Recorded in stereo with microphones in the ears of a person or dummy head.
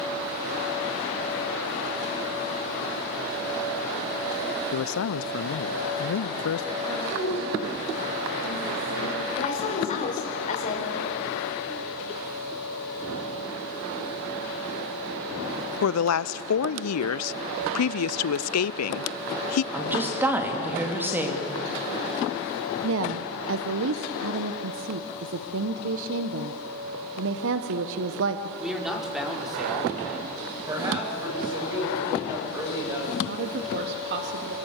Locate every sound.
4.7 s a man speaking: 75° left (ahead or behind), 0.7 m
6.8 s a woman speaking: 85° right, 7.5 m
9.4 s a woman speaking: 40° left (ahead or behind), 5 m
15.8 s a woman speaking: 85° left, 0.7 m
19.7 s a woman speaking: 10° right (ahead or behind), 3 m
22.8 s a woman speaking: 75° right (ahead or behind), 1.2 m
28.6 s a man speaking: 5° right (ahead or behind), 4.5 m
30.7 s a woman speaking: 20° right (ahead or behind), 8 m
33.2 s a woman speaking: 60° right (ahead or behind), 2 m